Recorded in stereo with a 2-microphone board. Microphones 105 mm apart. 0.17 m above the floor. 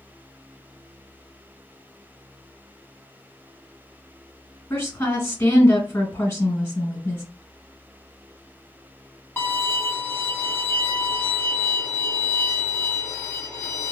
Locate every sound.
4.7 s a woman speaking: 30° left (ahead or behind), 1.6 m
9.4 s a violin: 20° left (ahead or behind), 1.1 m